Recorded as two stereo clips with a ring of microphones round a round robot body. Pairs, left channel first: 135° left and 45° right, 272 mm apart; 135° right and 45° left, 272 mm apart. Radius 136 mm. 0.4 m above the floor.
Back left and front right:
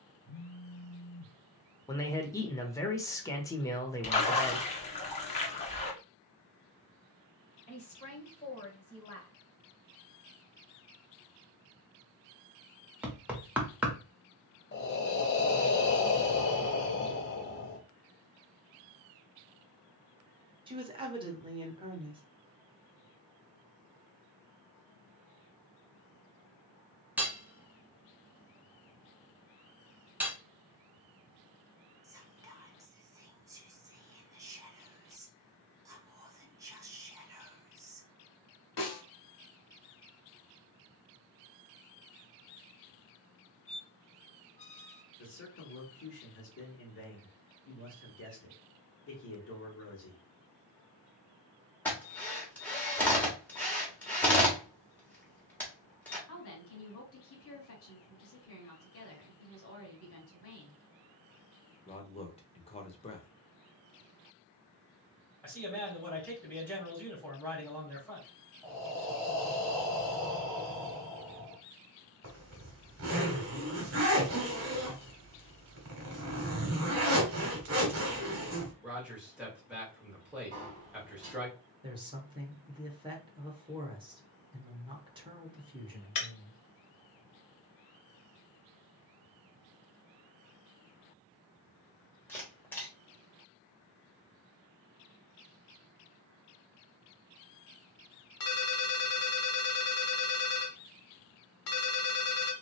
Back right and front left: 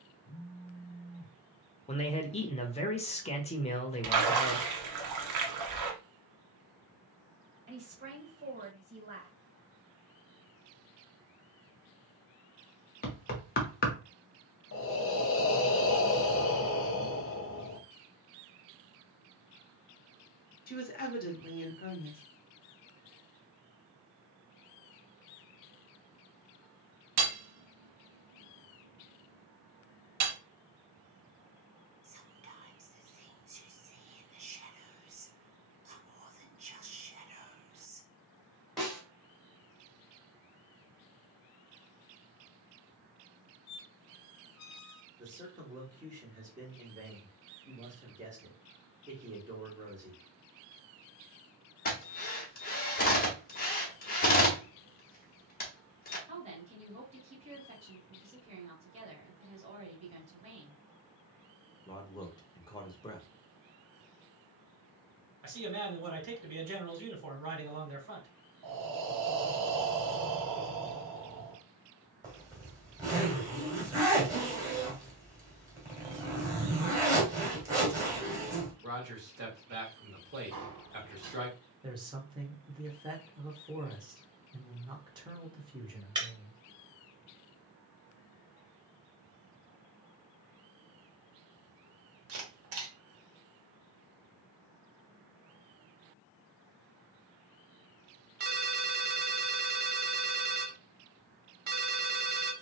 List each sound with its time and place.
0.2 s a phone buzzing: 165° right, 1.1 m
1.9 s a man speaking: 160° right, 0.8 m
4.0 s a splash: 65° left, 1.2 m
7.7 s a woman speaking: 80° left, 1.9 m
13.0 s knocking: 125° right, 1.0 m
14.7 s breathing: 175° right, 0.7 m
20.7 s a woman speaking: 105° right, 1.0 m
27.2 s hammering: 40° left, 1.0 m
32.0 s whispering: 20° left, 0.9 m
38.8 s a snare drum: 135° left, 1.9 m
43.7 s a squeak: 160° right, 0.5 m
45.2 s a man speaking: 120° left, 1.6 m
51.9 s a drill: 145° right, 1.4 m
56.3 s a woman speaking: 110° left, 1.7 m
61.9 s a man speaking: 170° left, 0.8 m
65.4 s a man speaking: 50° left, 2 m
68.6 s breathing: 40° left, 1.9 m
72.2 s a zipper: 30° right, 1.9 m
78.8 s a man speaking: 40° left, 1.7 m
80.5 s a sliding door: 15° left, 1.7 m
81.8 s a man speaking: straight ahead, 1.3 m
86.2 s breaking glass: 120° left, 1.4 m
92.3 s a camera shutter: 55° left, 1.4 m
98.4 s a ringtone: 100° left, 1.3 m